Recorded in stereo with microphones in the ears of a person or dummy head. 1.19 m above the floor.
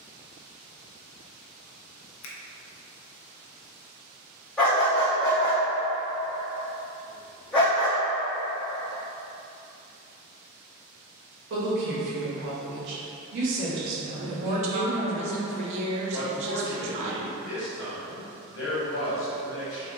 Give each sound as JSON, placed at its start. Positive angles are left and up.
{"t": 2.2, "sound": "a finger snap", "side_deg": 70, "distance_m": 0.6}
{"t": 4.6, "sound": "a dog barking", "side_deg": 5, "distance_m": 0.6}
{"t": 11.5, "sound": "a woman speaking", "side_deg": -65, "distance_m": 1.5}
{"t": 14.2, "sound": "a woman speaking", "side_deg": -35, "distance_m": 0.9}
{"t": 16.1, "sound": "a man speaking", "side_deg": 70, "distance_m": 1.1}